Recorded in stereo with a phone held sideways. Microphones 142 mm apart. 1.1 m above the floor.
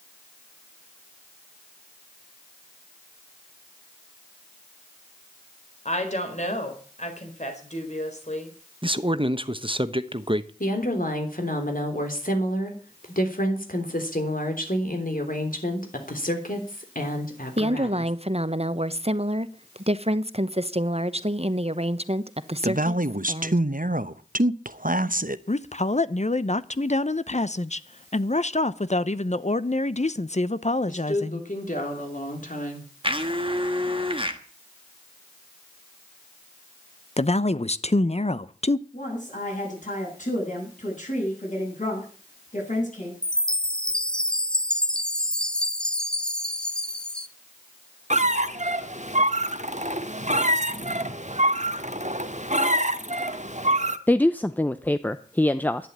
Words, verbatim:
I don't know, I confessed dubiously. This ordinance was the subject of great... The underlying phenomena were similar, the difference consisting largely in the arrangement of the circuits and apparatus. The underlying phenomena were similar, the difference consisting largely in the arrangement of the circuits. The valley was and... too narrow, too placid. Ruth Powlett nearly knocked me down in the passage and rushed off without even the ordinary decency of apologizing. I stood looking down a long time. The valley was too narrow, too... Once I had to tie up two of them to a tree for getting drunk. Their friends came. They do something with paper, he and Joss.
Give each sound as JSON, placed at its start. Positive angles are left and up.
{"t": 5.8, "sound": "a woman speaking", "side_deg": 55, "distance_m": 4.0}
{"t": 8.8, "sound": "a man speaking", "side_deg": -35, "distance_m": 1.0}
{"t": 10.6, "sound": "a woman speaking", "side_deg": 80, "distance_m": 3.5}
{"t": 17.6, "sound": "a woman speaking", "side_deg": -45, "distance_m": 0.9}
{"t": 22.6, "sound": "a man speaking", "side_deg": -75, "distance_m": 0.8}
{"t": 25.5, "sound": "a woman speaking", "side_deg": 55, "distance_m": 0.7}
{"t": 30.9, "sound": "a woman speaking", "side_deg": 65, "distance_m": 3.5}
{"t": 33.0, "sound": "a blender", "side_deg": -35, "distance_m": 1.3}
{"t": 37.2, "sound": "a man speaking", "side_deg": 50, "distance_m": 0.8}
{"t": 38.9, "sound": "a woman speaking", "side_deg": 65, "distance_m": 9.0}
{"t": 43.2, "sound": "a chime", "side_deg": 5, "distance_m": 0.9}
{"t": 48.1, "sound": "a squeak", "side_deg": -55, "distance_m": 0.9}
{"t": 54.1, "sound": "a woman speaking", "side_deg": 10, "distance_m": 0.6}